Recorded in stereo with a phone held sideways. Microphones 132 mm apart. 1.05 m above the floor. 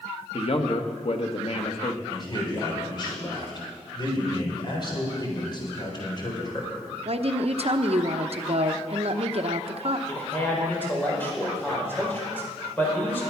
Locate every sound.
0.3 s a man speaking: 55° left (ahead or behind), 1.2 m
2.1 s a man speaking: 40° left (ahead or behind), 4 m
7.0 s a woman speaking: 55° right (ahead or behind), 0.8 m
10.1 s a man speaking: 15° left (ahead or behind), 4.5 m